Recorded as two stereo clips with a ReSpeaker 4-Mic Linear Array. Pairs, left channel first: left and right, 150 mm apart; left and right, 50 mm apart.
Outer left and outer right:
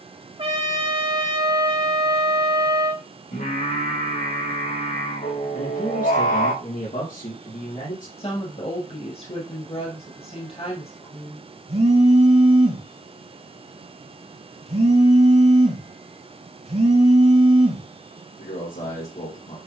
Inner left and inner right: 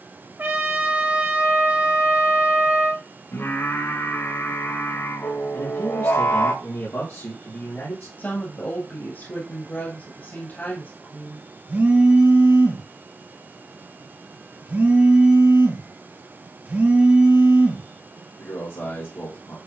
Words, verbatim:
was taken in the above suit to the United States. Some of the opiates who had been drugs at the same time as the Queen. The girl's eyes rolled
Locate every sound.
0.4 s a trumpet: 40° right (ahead or behind), 3 m
3.3 s singing: 70° left (ahead or behind), 4.5 m
5.5 s a man speaking: 65° left (ahead or behind), 3.5 m
8.2 s a woman speaking: 45° left (ahead or behind), 2.5 m
11.7 s a phone buzzing: 45° right (ahead or behind), 3.5 m
18.4 s a man speaking: 65° left (ahead or behind), 4 m